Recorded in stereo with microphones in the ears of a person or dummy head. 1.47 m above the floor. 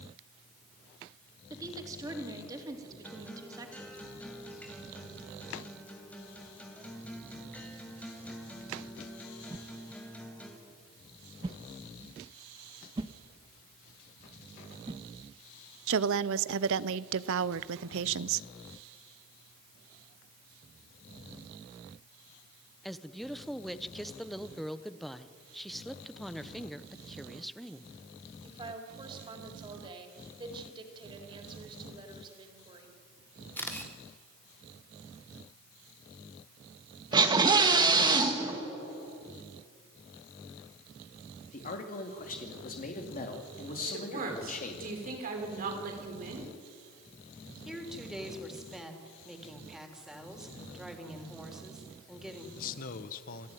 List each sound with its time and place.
1.5 s a woman speaking: 20° right (ahead or behind), 3 m
3.0 s a guitar: 5° left (ahead or behind), 3 m
9.5 s a whoosh: 25° right (ahead or behind), 0.8 m
15.9 s a woman speaking: 70° right (ahead or behind), 0.7 m
22.9 s a woman speaking: centre (ahead or behind), 0.9 m
28.4 s a woman speaking: 25° right (ahead or behind), 3.5 m
33.6 s a camera shutter: 10° left (ahead or behind), 1.6 m
37.1 s a scream: 25° right (ahead or behind), 2.0 m
41.5 s a man speaking: 40° left (ahead or behind), 2.5 m
43.8 s a woman speaking: 45° right (ahead or behind), 4 m
47.6 s a woman speaking: centre (ahead or behind), 3.5 m
52.5 s a man speaking: 50° left (ahead or behind), 1.4 m